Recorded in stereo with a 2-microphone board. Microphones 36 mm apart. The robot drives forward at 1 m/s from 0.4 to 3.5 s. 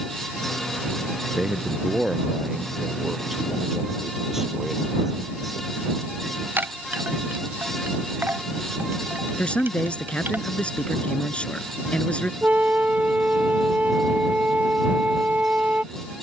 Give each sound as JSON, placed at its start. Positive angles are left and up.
{"t": 1.4, "sound": "a man speaking", "side_deg": -15}
{"t": 6.6, "sound": "a chime", "side_deg": -70}
{"t": 9.4, "sound": "a man speaking", "side_deg": 35}
{"t": 12.4, "sound": "a flute", "side_deg": -45}